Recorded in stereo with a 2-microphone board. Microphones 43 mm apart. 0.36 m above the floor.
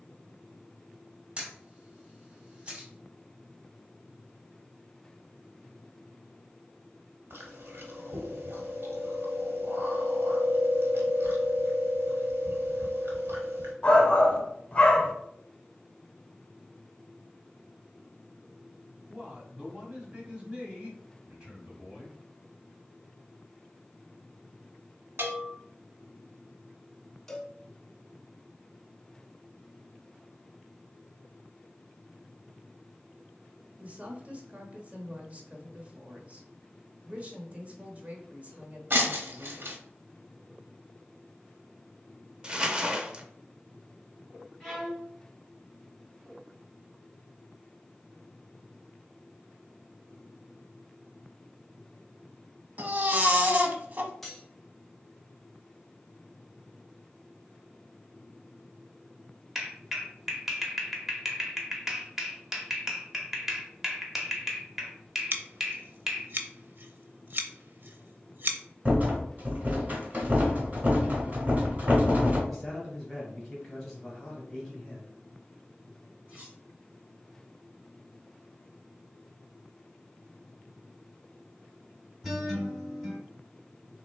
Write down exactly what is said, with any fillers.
What? The one as big as me? Returned the boy. The softest carpets and rugs covered the floors. Rich and tasteful draperies hung at the windows. And became conscious of a hot and aching head.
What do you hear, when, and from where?
1.4 s a camera shutter: 20° right (ahead or behind), 2.5 m
7.3 s chewing: 60° right (ahead or behind), 1.3 m
13.8 s a shout: 25° left (ahead or behind), 1.0 m
19.1 s a man speaking: 20° right (ahead or behind), 1.8 m
25.2 s a bell: 60° right (ahead or behind), 1.0 m
27.3 s a cowbell: 10° left (ahead or behind), 0.7 m
33.8 s a woman speaking: 30° right (ahead or behind), 1.0 m
38.9 s breaking glass: 50° right (ahead or behind), 1.0 m
42.4 s crumpling: 20° right (ahead or behind), 0.6 m
44.6 s a violin: 5° left (ahead or behind), 2.5 m
52.8 s a baby crying: 40° right (ahead or behind), 0.8 m
54.2 s cutlery clinking: 5° left (ahead or behind), 1.0 m
59.5 s a clap: 5° right (ahead or behind), 0.8 m
65.3 s scissors: 45° right (ahead or behind), 0.6 m
68.8 s a rattle: 35° right (ahead or behind), 2.0 m
72.5 s a man speaking: centre (ahead or behind), 2.0 m
76.3 s cutlery clinking: 25° right (ahead or behind), 2.5 m
82.2 s a guitar: 5° right (ahead or behind), 1.2 m